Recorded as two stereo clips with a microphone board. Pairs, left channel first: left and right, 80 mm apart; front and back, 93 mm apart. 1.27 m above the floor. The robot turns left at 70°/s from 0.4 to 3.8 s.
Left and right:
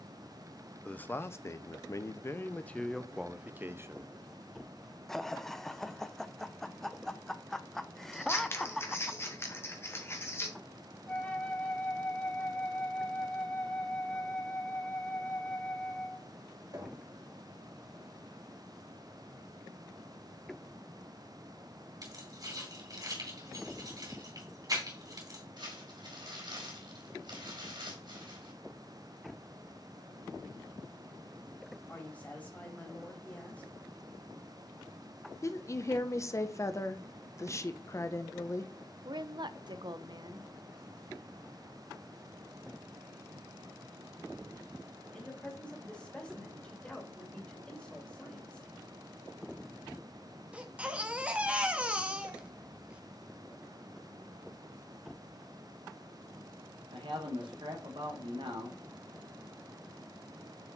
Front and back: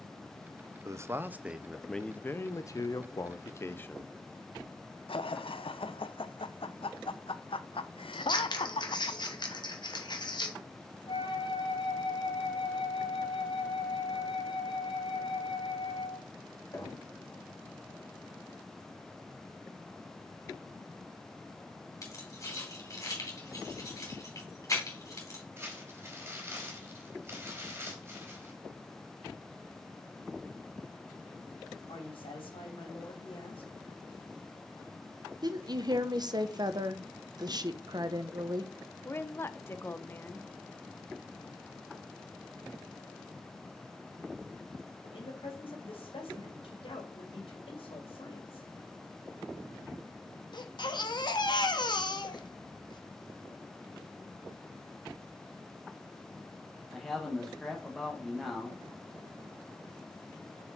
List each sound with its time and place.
0.8 s a man speaking: 155° left, 0.6 m; by 4.1 s 55° right, 0.6 m
5.1 s laughter: straight ahead, 0.7 m
8.1 s scissors: 30° left, 1.3 m
11.1 s a flute: 20° left, 1.3 m
16.7 s knocking: 50° right, 2 m
22.0 s keys jangling: 50° right, 4 m
25.6 s crumpling: 115° right, 3.5 m
31.9 s a woman speaking: 15° left, 2.5 m
35.4 s a woman speaking: 140° left, 0.7 m
39.0 s a woman speaking: 65° right, 0.7 m
45.0 s a woman speaking: 10° left, 2.5 m
50.5 s a baby crying: 20° right, 0.9 m
56.9 s a man speaking: 85° right, 1.3 m